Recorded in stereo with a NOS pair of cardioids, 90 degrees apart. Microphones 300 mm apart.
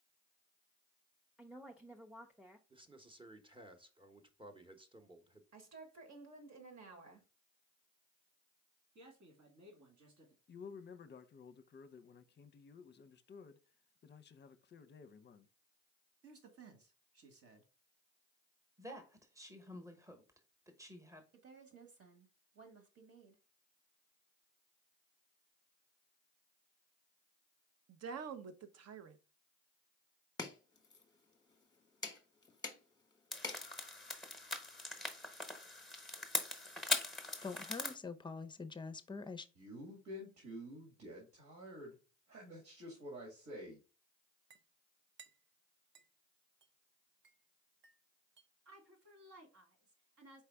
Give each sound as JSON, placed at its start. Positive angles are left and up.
{"t": 1.4, "sound": "a woman speaking", "azimuth_deg": 0, "distance_m": 0.6}
{"t": 2.7, "sound": "a man speaking", "azimuth_deg": -15, "distance_m": 0.9}
{"t": 5.5, "sound": "a woman speaking", "azimuth_deg": -65, "distance_m": 1.6}
{"t": 8.9, "sound": "a man speaking", "azimuth_deg": -65, "distance_m": 2.0}
{"t": 10.5, "sound": "a man speaking", "azimuth_deg": 35, "distance_m": 0.6}
{"t": 16.2, "sound": "a man speaking", "azimuth_deg": -50, "distance_m": 1.5}
{"t": 18.8, "sound": "a woman speaking", "azimuth_deg": -10, "distance_m": 1.0}
{"t": 21.3, "sound": "a woman speaking", "azimuth_deg": -50, "distance_m": 1.4}
{"t": 27.9, "sound": "a woman speaking", "azimuth_deg": -55, "distance_m": 0.7}
{"t": 30.4, "sound": "chopping", "azimuth_deg": 15, "distance_m": 1.0}
{"t": 33.3, "sound": "frying", "azimuth_deg": 0, "distance_m": 1.0}
{"t": 37.4, "sound": "a woman speaking", "azimuth_deg": 15, "distance_m": 0.5}
{"t": 39.5, "sound": "a man speaking", "azimuth_deg": -65, "distance_m": 1.8}
{"t": 44.5, "sound": "a clink", "azimuth_deg": -40, "distance_m": 0.5}
{"t": 48.6, "sound": "a woman speaking", "azimuth_deg": -65, "distance_m": 2.0}